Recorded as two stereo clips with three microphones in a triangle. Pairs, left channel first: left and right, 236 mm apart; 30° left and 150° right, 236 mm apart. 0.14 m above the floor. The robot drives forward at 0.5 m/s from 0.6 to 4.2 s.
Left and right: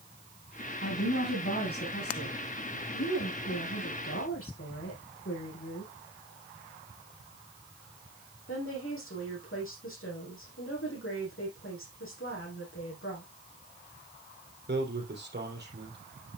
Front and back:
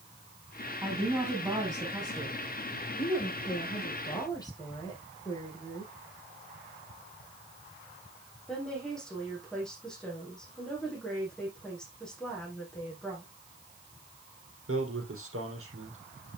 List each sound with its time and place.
0.8 s a woman speaking: 125° left, 4 m; by 2.4 s 135° left, 4.5 m
2.9 s a woman speaking: 95° left, 4 m; by 5.9 s 105° left, 4.5 m
8.5 s a woman speaking: 115° left, 5 m
14.7 s a man speaking: 130° right, 4.5 m